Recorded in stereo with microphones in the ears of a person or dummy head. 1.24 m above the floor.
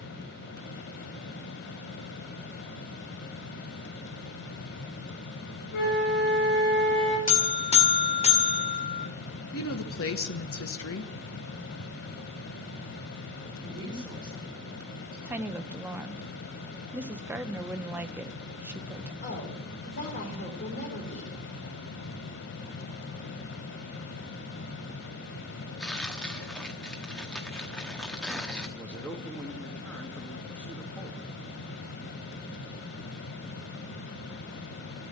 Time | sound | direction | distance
5.7 | a flute | 60° left (ahead or behind) | 4.5 m
7.3 | a buzzer | 40° left (ahead or behind) | 1.8 m
9.5 | a woman speaking | 70° left (ahead or behind) | 1.1 m
13.6 | a woman speaking | 20° right (ahead or behind) | 3.5 m
15.2 | a woman speaking | 5° right (ahead or behind) | 0.7 m
19.2 | a woman speaking | 45° left (ahead or behind) | 4 m
25.8 | tearing paper | 10° left (ahead or behind) | 1.1 m
28.8 | a man speaking | 10° left (ahead or behind) | 1.7 m